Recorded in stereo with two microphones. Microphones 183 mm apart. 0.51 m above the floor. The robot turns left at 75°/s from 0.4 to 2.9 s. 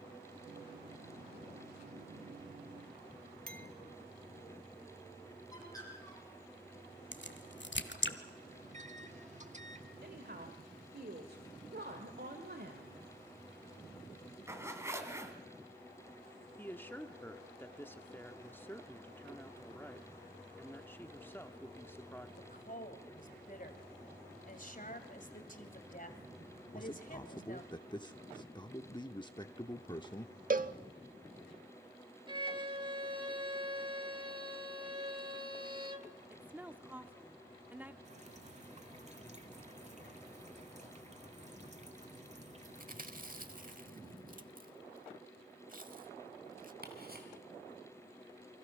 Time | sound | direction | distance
3.5 | a clink | 50° right (ahead or behind) | 1.0 m
5.5 | a bird | 20° left (ahead or behind) | 8 m
7.1 | a crack | 80° left | 1.4 m
8.6 | a microwave | 40° right (ahead or behind) | 1.3 m
10.0 | a woman speaking | 60° right (ahead or behind) | 2.0 m
14.5 | a zipper | 15° right (ahead or behind) | 2.5 m
16.6 | a woman speaking | 10° left (ahead or behind) | 1.2 m
22.4 | a woman speaking | 50° left (ahead or behind) | 2.5 m
26.7 | a man speaking | 25° left (ahead or behind) | 0.9 m
30.5 | a cowbell | 50° right (ahead or behind) | 0.6 m
32.3 | a violin | 25° right (ahead or behind) | 1.4 m
36.3 | a woman speaking | 10° right (ahead or behind) | 1.0 m
38.0 | dripping | 40° right (ahead or behind) | 1.6 m
42.8 | chewing | 50° right (ahead or behind) | 0.9 m
46.8 | ticking | 60° right (ahead or behind) | 4 m